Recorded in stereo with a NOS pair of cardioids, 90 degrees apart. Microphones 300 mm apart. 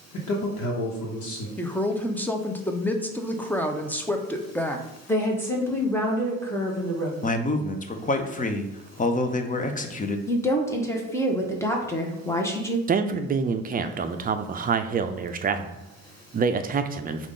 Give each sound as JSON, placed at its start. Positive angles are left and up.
{"t": 0.1, "sound": "a man speaking", "azimuth_deg": 70, "distance_m": 1.2}
{"t": 1.6, "sound": "a woman speaking", "azimuth_deg": 5, "distance_m": 0.7}
{"t": 5.1, "sound": "a woman speaking", "azimuth_deg": 10, "distance_m": 1.6}
{"t": 7.2, "sound": "a man speaking", "azimuth_deg": 25, "distance_m": 0.7}
{"t": 10.3, "sound": "a woman speaking", "azimuth_deg": 10, "distance_m": 1.1}
{"t": 12.9, "sound": "a man speaking", "azimuth_deg": -30, "distance_m": 0.5}